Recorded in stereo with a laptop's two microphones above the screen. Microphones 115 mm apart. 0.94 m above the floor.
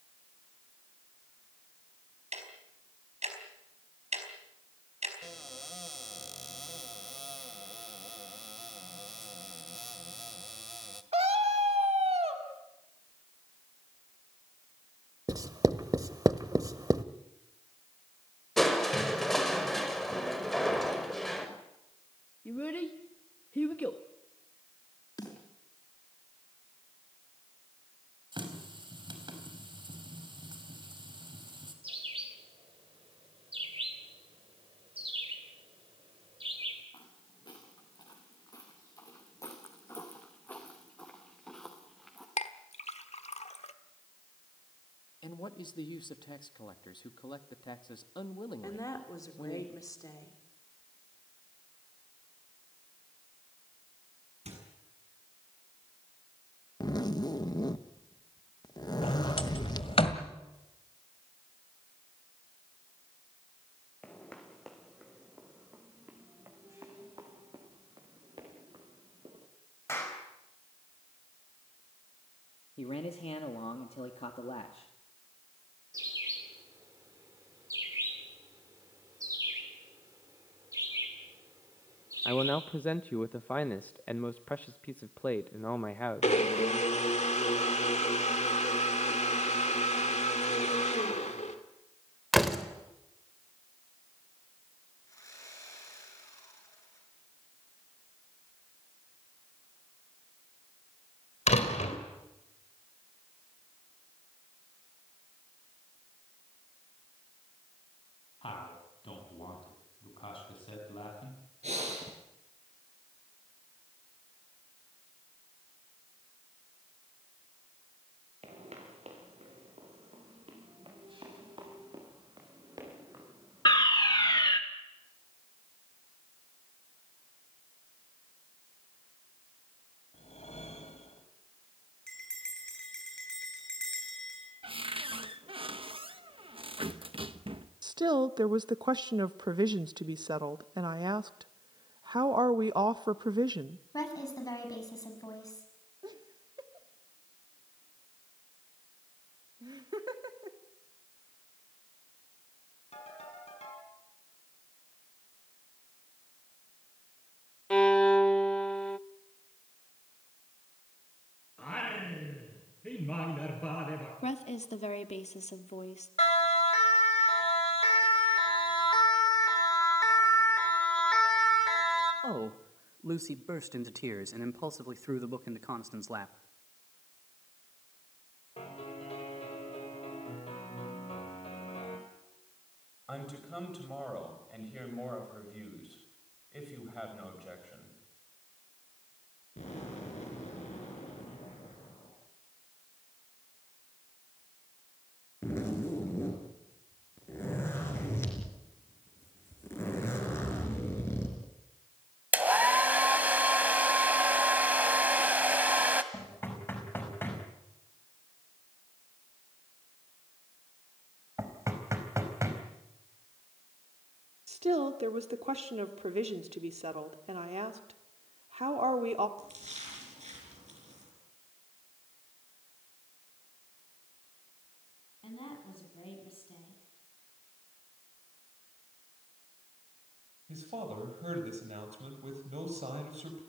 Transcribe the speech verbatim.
You ready? Here we go. And what is the use of tax collectors who collect the taxes unwillingly? And that was a great when... mistake. He ran his hand along until he caught the latch. I will now present you with the finest and most precious piece of plate in all my house. I don't want it, Lukashka said, laughing. Still, there was the question of provisions to be settled, and I asked, how are we off for provision? Breath is the very basis of voice. Breath is the very basis of voice. Oh, Lucy burst into tears and impulsively threw the book into Constance's lap. I'm to come tomorrow and hear more of her views, if you have no objection. Still, there was the question of provisions to be settled, and I asked, how are we all... And that was a great mistake. His father heard this announcement with no sign of surprise.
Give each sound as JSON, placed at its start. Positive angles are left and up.
{"t": 2.3, "sound": "ticking", "side_deg": -75, "distance_m": 4.5}
{"t": 5.2, "sound": "a cupboard door", "side_deg": 0, "distance_m": 2.0}
{"t": 11.1, "sound": "a scream", "side_deg": -65, "distance_m": 2.0}
{"t": 15.3, "sound": "writing", "side_deg": -30, "distance_m": 0.9}
{"t": 18.6, "sound": "crushing", "side_deg": 0, "distance_m": 5.5}
{"t": 22.4, "sound": "a child speaking", "side_deg": 15, "distance_m": 1.0}
{"t": 25.2, "sound": "a snare drum", "side_deg": 35, "distance_m": 6.0}
{"t": 28.3, "sound": "a running tap", "side_deg": -45, "distance_m": 4.5}
{"t": 31.8, "sound": "a bird", "side_deg": -55, "distance_m": 3.0}
{"t": 36.9, "sound": "footsteps", "side_deg": 45, "distance_m": 4.0}
{"t": 42.4, "sound": "a clink", "side_deg": 75, "distance_m": 1.3}
{"t": 45.2, "sound": "a man speaking", "side_deg": 40, "distance_m": 1.2}
{"t": 48.6, "sound": "a woman speaking", "side_deg": 30, "distance_m": 2.5}
{"t": 54.5, "sound": "a squeak", "side_deg": -70, "distance_m": 6.5}
{"t": 56.8, "sound": "a zipper", "side_deg": 35, "distance_m": 0.9}
{"t": 59.0, "sound": "a sliding door", "side_deg": 55, "distance_m": 1.9}
{"t": 64.0, "sound": "footsteps", "side_deg": 15, "distance_m": 2.5}
{"t": 69.9, "sound": "a clap", "side_deg": 25, "distance_m": 4.5}
{"t": 72.8, "sound": "a man speaking", "side_deg": 60, "distance_m": 1.6}
{"t": 75.9, "sound": "a bird", "side_deg": -30, "distance_m": 2.5}
{"t": 82.2, "sound": "a man speaking", "side_deg": 15, "distance_m": 0.6}
{"t": 86.2, "sound": "a blender", "side_deg": 80, "distance_m": 2.5}
{"t": 92.3, "sound": "a door slam", "side_deg": 0, "distance_m": 3.5}
{"t": 95.1, "sound": "sawing", "side_deg": 30, "distance_m": 7.0}
{"t": 101.5, "sound": "a door slam", "side_deg": 80, "distance_m": 3.5}
{"t": 108.4, "sound": "a man speaking", "side_deg": 50, "distance_m": 6.5}
{"t": 111.6, "sound": "breathing", "side_deg": -75, "distance_m": 6.0}
{"t": 118.4, "sound": "footsteps", "side_deg": -75, "distance_m": 8.0}
{"t": 123.7, "sound": "a fire alarm", "side_deg": 40, "distance_m": 2.0}
{"t": 130.1, "sound": "a whoosh", "side_deg": 75, "distance_m": 3.0}
{"t": 132.1, "sound": "a bell", "side_deg": 5, "distance_m": 8.5}
{"t": 134.6, "sound": "a cupboard door", "side_deg": -50, "distance_m": 1.0}
{"t": 137.8, "sound": "a woman speaking", "side_deg": -40, "distance_m": 0.8}
{"t": 143.9, "sound": "a woman speaking", "side_deg": 30, "distance_m": 7.0}
{"t": 146.0, "sound": "laughter", "side_deg": -40, "distance_m": 2.0}
{"t": 152.9, "sound": "a ringtone", "side_deg": 65, "distance_m": 7.0}
{"t": 157.7, "sound": "a violin", "side_deg": 10, "distance_m": 0.7}
{"t": 161.6, "sound": "singing", "side_deg": 10, "distance_m": 4.5}
{"t": 164.2, "sound": "a woman speaking", "side_deg": 75, "distance_m": 1.6}
{"t": 166.2, "sound": "a siren", "side_deg": 75, "distance_m": 4.5}
{"t": 172.2, "sound": "a man speaking", "side_deg": -25, "distance_m": 0.7}
{"t": 178.6, "sound": "a piano", "side_deg": 65, "distance_m": 4.5}
{"t": 183.1, "sound": "a man speaking", "side_deg": 0, "distance_m": 5.0}
{"t": 189.6, "sound": "an explosion", "side_deg": 85, "distance_m": 6.5}
{"t": 195.4, "sound": "a zipper", "side_deg": 25, "distance_m": 4.0}
{"t": 202.3, "sound": "a hair dryer", "side_deg": -15, "distance_m": 1.7}
{"t": 206.1, "sound": "knocking", "side_deg": 20, "distance_m": 5.0}
{"t": 211.4, "sound": "knocking", "side_deg": -25, "distance_m": 4.0}
{"t": 214.5, "sound": "a woman speaking", "side_deg": -70, "distance_m": 1.9}
{"t": 219.4, "sound": "a splash", "side_deg": -80, "distance_m": 7.0}
{"t": 225.2, "sound": "a woman speaking", "side_deg": 55, "distance_m": 9.0}
{"t": 230.5, "sound": "a man speaking", "side_deg": -80, "distance_m": 5.5}